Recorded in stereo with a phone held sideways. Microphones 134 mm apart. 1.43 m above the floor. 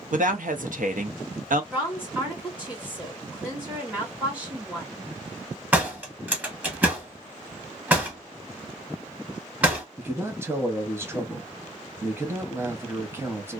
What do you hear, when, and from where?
0.1 s a woman speaking: 80° right, 0.5 m
1.7 s a woman speaking: 10° right (ahead or behind), 1.0 m
5.7 s a door slam: 10° right (ahead or behind), 0.8 m
10.0 s a man speaking: 20° right (ahead or behind), 0.8 m